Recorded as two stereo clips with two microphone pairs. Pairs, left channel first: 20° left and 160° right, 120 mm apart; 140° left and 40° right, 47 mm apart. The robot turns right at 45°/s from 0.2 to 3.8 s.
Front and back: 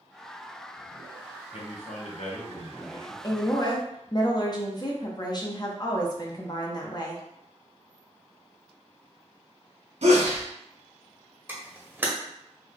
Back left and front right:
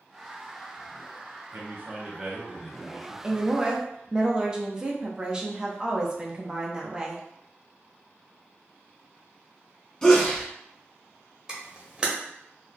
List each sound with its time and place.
1.5 s a man speaking: 5° right, 1.1 m; by 3.1 s 70° left, 1.1 m
3.2 s a woman speaking: 5° right, 0.7 m; by 7.2 s 20° left, 0.7 m
10.0 s a sneeze: 140° right, 1.3 m
11.5 s a camera shutter: 95° right, 0.8 m